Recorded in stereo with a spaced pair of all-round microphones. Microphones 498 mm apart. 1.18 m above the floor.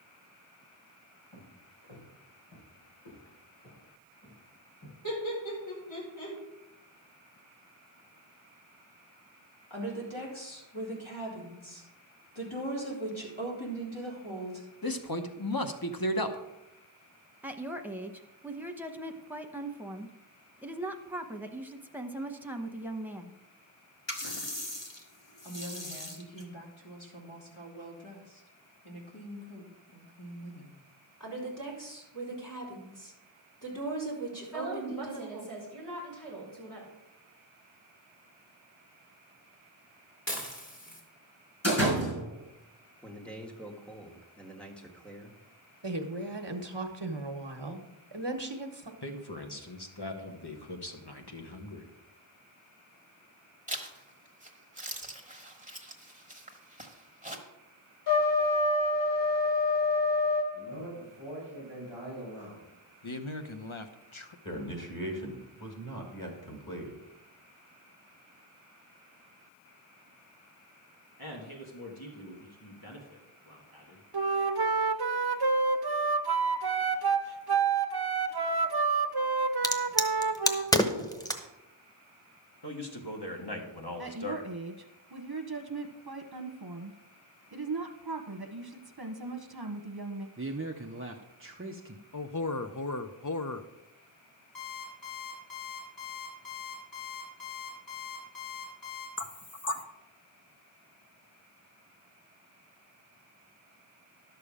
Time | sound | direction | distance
1.3 | footsteps | 70° left (ahead or behind) | 4.5 m
5.0 | laughter | 50° left (ahead or behind) | 5 m
9.7 | a woman speaking | 80° left | 4 m
14.8 | a man speaking | 50° left (ahead or behind) | 0.9 m
17.4 | a woman speaking | 5° right (ahead or behind) | 0.9 m
24.1 | a running tap | 65° left (ahead or behind) | 1.4 m
25.4 | a woman speaking | 80° left | 2.5 m
31.2 | a woman speaking | 40° left (ahead or behind) | 4.5 m
34.4 | a woman speaking | 60° left (ahead or behind) | 5 m
40.3 | dishes clattering | 25° left (ahead or behind) | 2.5 m
41.6 | a door slam | 30° left (ahead or behind) | 5.5 m
43.0 | a man speaking | centre (ahead or behind) | 1.6 m
45.8 | a woman speaking | 60° right (ahead or behind) | 1.2 m
49.0 | a man speaking | 55° left (ahead or behind) | 1.4 m
53.7 | a zipper | 15° right (ahead or behind) | 1.2 m
58.1 | a trumpet | 45° left (ahead or behind) | 1.4 m
60.5 | a man speaking | 70° left (ahead or behind) | 5 m
63.0 | a man speaking | 85° left | 0.9 m
64.5 | a man speaking | 40° left (ahead or behind) | 2 m
71.2 | a man speaking | 50° left (ahead or behind) | 1.7 m
74.1 | a flute | 55° right (ahead or behind) | 0.6 m
79.6 | a crack | 10° left (ahead or behind) | 0.9 m
82.6 | a man speaking | 55° left (ahead or behind) | 1.6 m
84.0 | a woman speaking | 50° right (ahead or behind) | 0.9 m
90.4 | a man speaking | 30° right (ahead or behind) | 0.7 m
92.1 | a man speaking | 40° left (ahead or behind) | 0.6 m
94.5 | an alarm clock | 45° left (ahead or behind) | 6 m
99.2 | knocking | 30° left (ahead or behind) | 0.7 m